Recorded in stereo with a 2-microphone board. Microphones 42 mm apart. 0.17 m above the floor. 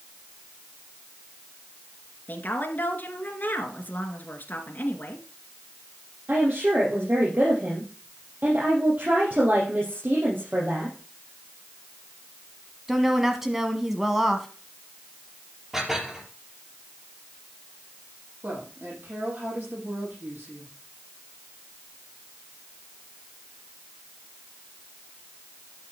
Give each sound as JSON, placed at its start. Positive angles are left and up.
{"t": 2.3, "sound": "a woman speaking", "side_deg": 50, "distance_m": 2.0}
{"t": 6.3, "sound": "a woman speaking", "side_deg": -45, "distance_m": 4.5}
{"t": 12.9, "sound": "a woman speaking", "side_deg": -5, "distance_m": 1.3}
{"t": 15.7, "sound": "dishes clattering", "side_deg": -10, "distance_m": 3.0}
{"t": 18.4, "sound": "a woman speaking", "side_deg": -50, "distance_m": 7.5}